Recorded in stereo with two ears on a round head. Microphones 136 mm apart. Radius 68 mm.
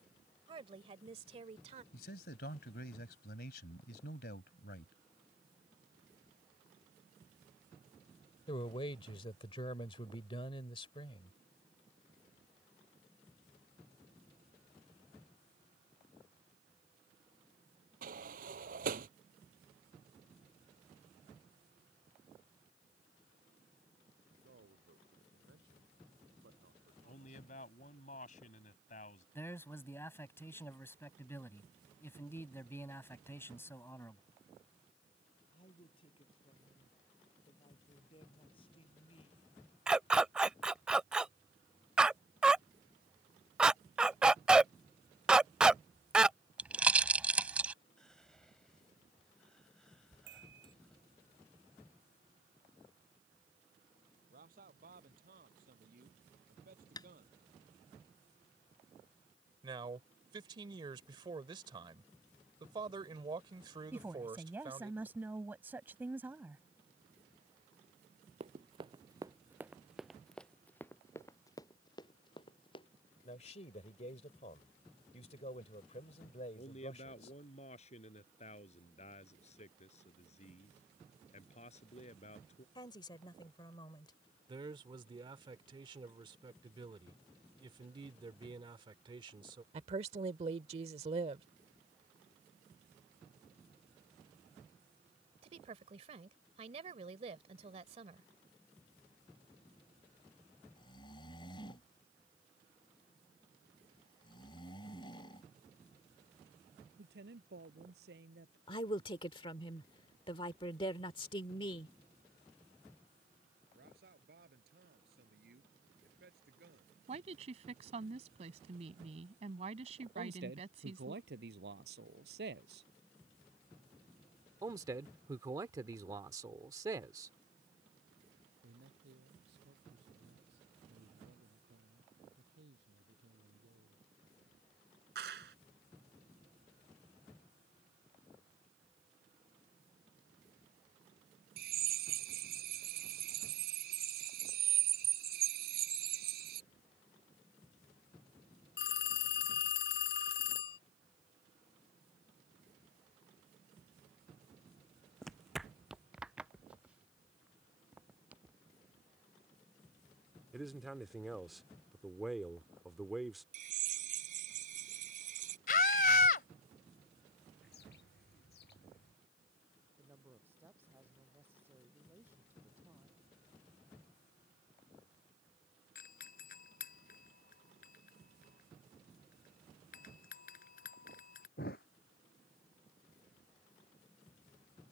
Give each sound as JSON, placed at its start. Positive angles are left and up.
{"t": 0.5, "sound": "a woman speaking", "side_deg": -35}
{"t": 1.9, "sound": "a man speaking", "side_deg": 70}
{"t": 8.5, "sound": "a man speaking", "side_deg": 35}
{"t": 18.0, "sound": "a sliding door", "side_deg": -60}
{"t": 24.4, "sound": "a man speaking", "side_deg": -85}
{"t": 27.1, "sound": "a man speaking", "side_deg": 55}
{"t": 29.4, "sound": "a man speaking", "side_deg": 15}
{"t": 35.5, "sound": "a woman speaking", "side_deg": 35}
{"t": 39.9, "sound": "a dog barking", "side_deg": -5}
{"t": 46.6, "sound": "a pop", "side_deg": -10}
{"t": 48.0, "sound": "whispering", "side_deg": 5}
{"t": 50.3, "sound": "a chime", "side_deg": -75}
{"t": 54.3, "sound": "a man speaking", "side_deg": -60}
{"t": 57.0, "sound": "tapping", "side_deg": 25}
{"t": 59.6, "sound": "a man speaking", "side_deg": -30}
{"t": 63.9, "sound": "a woman speaking", "side_deg": -15}
{"t": 68.4, "sound": "running footsteps", "side_deg": -40}
{"t": 73.2, "sound": "a man speaking", "side_deg": 45}
{"t": 76.5, "sound": "a man speaking", "side_deg": 45}
{"t": 82.8, "sound": "a woman speaking", "side_deg": 30}
{"t": 84.5, "sound": "a man speaking", "side_deg": -30}
{"t": 89.7, "sound": "a woman speaking", "side_deg": -40}
{"t": 95.4, "sound": "a woman speaking", "side_deg": -40}
{"t": 100.8, "sound": "snoring", "side_deg": 30}
{"t": 107.0, "sound": "a woman speaking", "side_deg": -75}
{"t": 108.7, "sound": "a woman speaking", "side_deg": 35}
{"t": 113.7, "sound": "a man speaking", "side_deg": -75}
{"t": 117.1, "sound": "a woman speaking", "side_deg": -45}
{"t": 120.2, "sound": "a man speaking", "side_deg": -75}
{"t": 124.6, "sound": "a man speaking", "side_deg": -25}
{"t": 128.6, "sound": "a man speaking", "side_deg": -85}
{"t": 135.2, "sound": "a clap", "side_deg": -75}
{"t": 141.6, "sound": "a drill", "side_deg": -70}
{"t": 148.8, "sound": "a phone ringing", "side_deg": 75}
{"t": 155.2, "sound": "footsteps", "side_deg": 5}
{"t": 160.5, "sound": "a man speaking", "side_deg": 0}
{"t": 163.5, "sound": "a drill", "side_deg": -50}
{"t": 165.7, "sound": "a scream", "side_deg": 60}
{"t": 167.6, "sound": "a bird", "side_deg": 80}
{"t": 170.0, "sound": "a woman speaking", "side_deg": -15}
{"t": 175.9, "sound": "a doorbell", "side_deg": 65}
{"t": 181.6, "sound": "a thud", "side_deg": 70}